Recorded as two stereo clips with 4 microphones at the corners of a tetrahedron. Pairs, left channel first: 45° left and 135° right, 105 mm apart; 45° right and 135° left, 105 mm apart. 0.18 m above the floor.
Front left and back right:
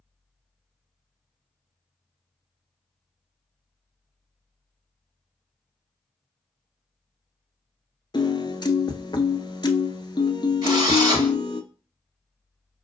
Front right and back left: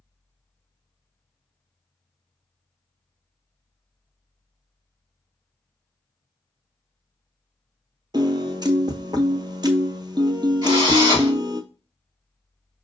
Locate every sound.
8.1 s a piano: 90° left, 0.5 m
10.6 s a drill: straight behind, 1.8 m